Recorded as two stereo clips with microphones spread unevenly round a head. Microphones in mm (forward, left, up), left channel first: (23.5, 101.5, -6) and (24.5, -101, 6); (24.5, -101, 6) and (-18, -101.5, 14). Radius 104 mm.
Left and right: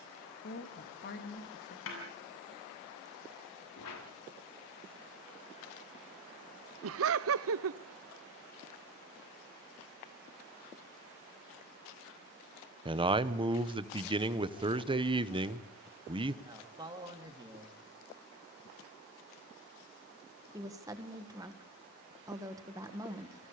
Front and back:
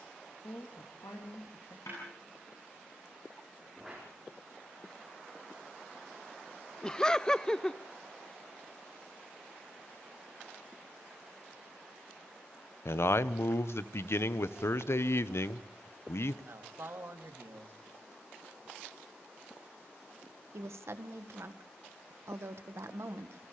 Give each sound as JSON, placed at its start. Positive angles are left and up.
{"t": 0.4, "sound": "a woman speaking", "azimuth_deg": 50, "distance_m": 3.0}
{"t": 1.9, "sound": "a snare drum", "azimuth_deg": 70, "distance_m": 8.0}
{"t": 3.8, "sound": "a whoosh", "azimuth_deg": 95, "distance_m": 4.5}
{"t": 6.8, "sound": "laughter", "azimuth_deg": -75, "distance_m": 0.8}
{"t": 12.8, "sound": "a man speaking", "azimuth_deg": -25, "distance_m": 1.0}
{"t": 16.4, "sound": "a man speaking", "azimuth_deg": -160, "distance_m": 3.0}
{"t": 20.5, "sound": "a woman speaking", "azimuth_deg": -165, "distance_m": 1.8}